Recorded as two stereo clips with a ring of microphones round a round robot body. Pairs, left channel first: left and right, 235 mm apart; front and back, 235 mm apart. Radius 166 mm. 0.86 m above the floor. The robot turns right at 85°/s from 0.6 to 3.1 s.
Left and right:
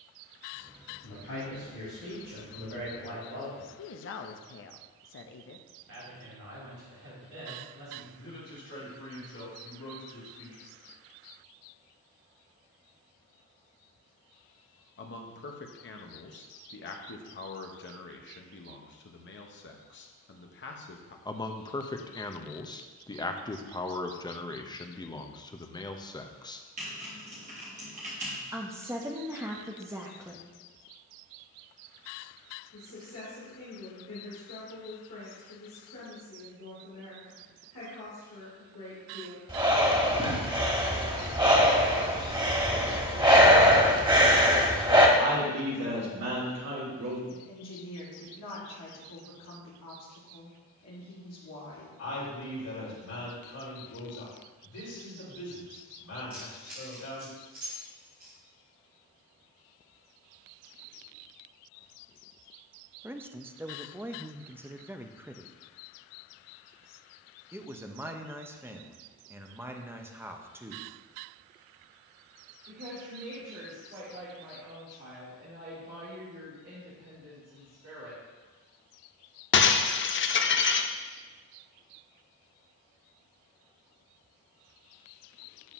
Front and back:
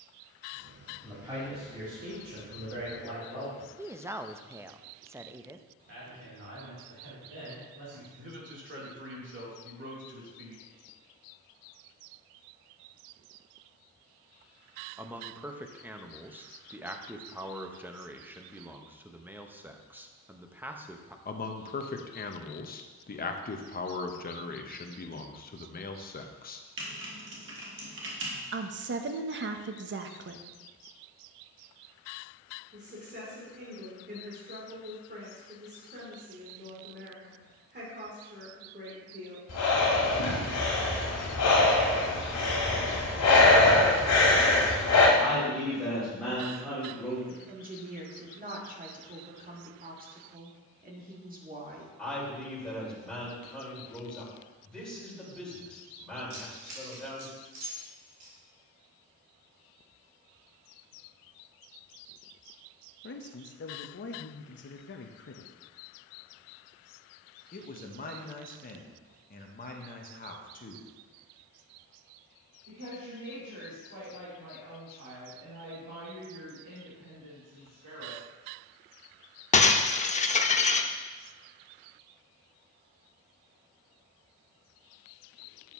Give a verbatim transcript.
He is always pale, said Edith. The visitors tried to free himself and he rose to his feet. Among perfect animals, the active power of generation belongs to the male sex, and the passive Among perfect animals, the active power of generation belongs to the male sex. On seven and a half exactly. The success of England in her struggle with France for the supremacy of North America had cost her a great deal. I believe that as mankind growth, the engineer did not try to overcome the obstacle, and he is why. I believe that as mankind grows up, this is the business man has to settle down to. For instance, there was a boy whom he considered very pretty. It was a mighty nice family, and a mighty nice house, too. Because your nature is quite like my own, child, and I admire your independence and spirit.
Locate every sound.
1.0 s a man speaking: 85° left, 4 m; by 3.7 s 100° right, 4 m
3.8 s a woman speaking: 100° left, 0.6 m
5.9 s a man speaking: 135° right, 4 m
8.2 s a man speaking: 145° left, 2.5 m
15.0 s a man speaking: 100° left, 0.9 m
21.2 s a man speaking: 25° left, 0.8 m
26.8 s typing on a keyboard: 150° right, 1.4 m
28.5 s a woman speaking: 170° right, 0.6 m
32.7 s a woman speaking: 135° left, 3 m
39.5 s breathing: 20° right, 1.6 m
45.2 s a man speaking: 90° right, 2.5 m
47.3 s a woman speaking: 125° left, 2 m
52.0 s a man speaking: 85° left, 4 m
56.3 s keys jangling: 155° right, 2.5 m
63.0 s a man speaking: 10° right, 0.7 m
67.5 s a man speaking: 15° right, 0.9 m
72.7 s a woman speaking: 145° right, 3 m
79.5 s breaking glass: 60° left, 0.7 m